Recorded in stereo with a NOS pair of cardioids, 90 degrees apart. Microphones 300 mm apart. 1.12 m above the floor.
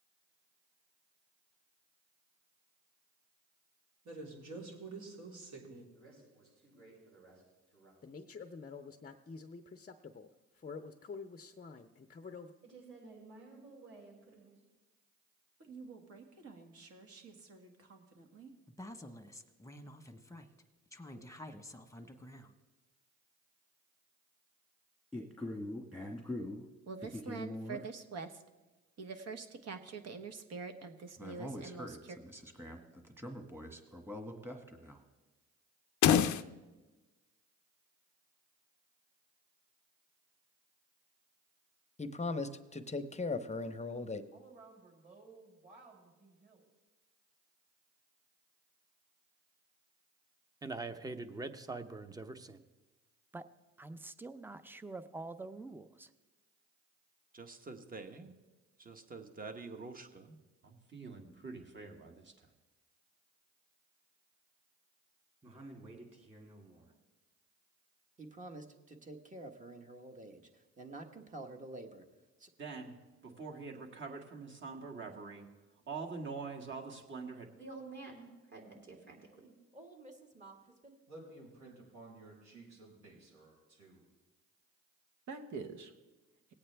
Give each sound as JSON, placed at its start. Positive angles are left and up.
{"t": 4.0, "sound": "a woman speaking", "azimuth_deg": -65, "distance_m": 4.0}
{"t": 5.9, "sound": "a man speaking", "azimuth_deg": -65, "distance_m": 7.5}
{"t": 8.0, "sound": "a man speaking", "azimuth_deg": 30, "distance_m": 0.6}
{"t": 12.6, "sound": "a woman speaking", "azimuth_deg": -45, "distance_m": 6.5}
{"t": 15.6, "sound": "a woman speaking", "azimuth_deg": -50, "distance_m": 2.0}
{"t": 18.7, "sound": "a woman speaking", "azimuth_deg": 10, "distance_m": 1.1}
{"t": 25.1, "sound": "a man speaking", "azimuth_deg": 5, "distance_m": 1.4}
{"t": 26.9, "sound": "a woman speaking", "azimuth_deg": -55, "distance_m": 1.3}
{"t": 31.2, "sound": "a man speaking", "azimuth_deg": -10, "distance_m": 1.8}
{"t": 36.0, "sound": "a door slam", "azimuth_deg": 70, "distance_m": 0.5}
{"t": 42.0, "sound": "a man speaking", "azimuth_deg": 20, "distance_m": 0.8}
{"t": 44.3, "sound": "a woman speaking", "azimuth_deg": -35, "distance_m": 5.0}
{"t": 50.6, "sound": "a man speaking", "azimuth_deg": -10, "distance_m": 0.8}
{"t": 53.3, "sound": "a man speaking", "azimuth_deg": -5, "distance_m": 0.6}
{"t": 57.3, "sound": "a man speaking", "azimuth_deg": -30, "distance_m": 1.3}
{"t": 60.6, "sound": "a man speaking", "azimuth_deg": -35, "distance_m": 2.0}
{"t": 65.4, "sound": "a man speaking", "azimuth_deg": -20, "distance_m": 3.0}
{"t": 68.2, "sound": "a man speaking", "azimuth_deg": -25, "distance_m": 1.3}
{"t": 72.6, "sound": "a woman speaking", "azimuth_deg": -40, "distance_m": 2.0}
{"t": 77.6, "sound": "a woman speaking", "azimuth_deg": -40, "distance_m": 3.5}
{"t": 79.7, "sound": "a woman speaking", "azimuth_deg": -25, "distance_m": 1.7}
{"t": 81.1, "sound": "a man speaking", "azimuth_deg": -65, "distance_m": 5.0}
{"t": 85.3, "sound": "a man speaking", "azimuth_deg": -70, "distance_m": 1.4}